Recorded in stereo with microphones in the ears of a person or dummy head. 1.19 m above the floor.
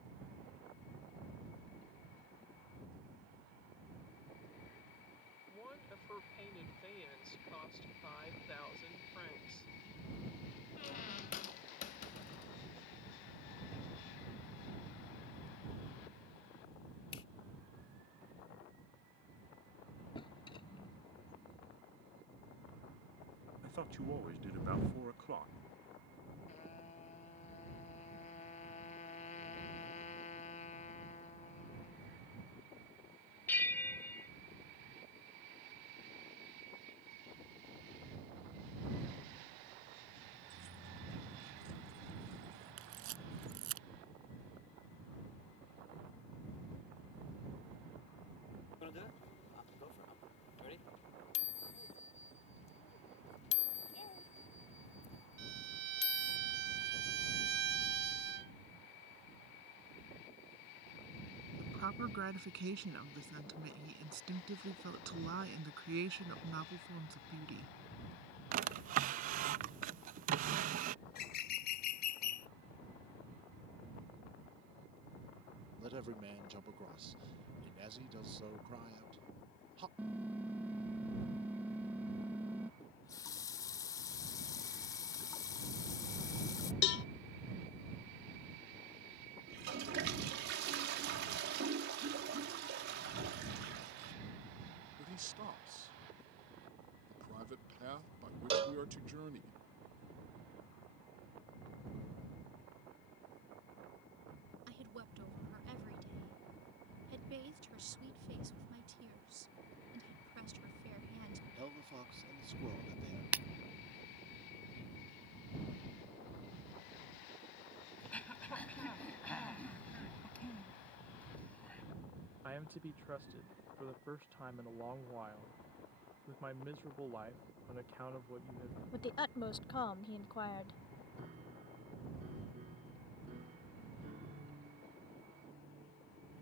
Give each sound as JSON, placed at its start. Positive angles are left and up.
{"t": 5.5, "sound": "a woman speaking", "side_deg": 5}
{"t": 10.8, "sound": "a squeak", "side_deg": 50}
{"t": 17.1, "sound": "a finger snap", "side_deg": 35}
{"t": 20.1, "sound": "a drawer", "side_deg": 30}
{"t": 23.6, "sound": "a man speaking", "side_deg": -60}
{"t": 26.5, "sound": "a trumpet", "side_deg": 45}
{"t": 33.5, "sound": "a bell", "side_deg": 15}
{"t": 40.5, "sound": "keys jangling", "side_deg": -85}
{"t": 42.8, "sound": "a camera shutter", "side_deg": -85}
{"t": 48.8, "sound": "a bicycle bell", "side_deg": 40}
{"t": 55.4, "sound": "a violin", "side_deg": -65}
{"t": 61.6, "sound": "a woman speaking", "side_deg": -70}
{"t": 68.5, "sound": "a drawer", "side_deg": -45}
{"t": 71.0, "sound": "a bird", "side_deg": 60}
{"t": 75.8, "sound": "a man speaking", "side_deg": -35}
{"t": 80.0, "sound": "typing on a keyboard", "side_deg": -10}
{"t": 82.8, "sound": "a running tap", "side_deg": 20}
{"t": 86.8, "sound": "a cowbell", "side_deg": 70}
{"t": 89.5, "sound": "a toilet flushing", "side_deg": -65}
{"t": 95.0, "sound": "a man speaking", "side_deg": -45}
{"t": 98.5, "sound": "a cowbell", "side_deg": -30}
{"t": 104.7, "sound": "a woman speaking", "side_deg": -65}
{"t": 111.5, "sound": "a man speaking", "side_deg": -35}
{"t": 113.3, "sound": "breaking glass", "side_deg": -10}
{"t": 118.0, "sound": "throat clearing", "side_deg": 10}
{"t": 122.4, "sound": "a man speaking", "side_deg": -10}
{"t": 128.9, "sound": "a woman speaking", "side_deg": 25}
{"t": 131.2, "sound": "a piano", "side_deg": -45}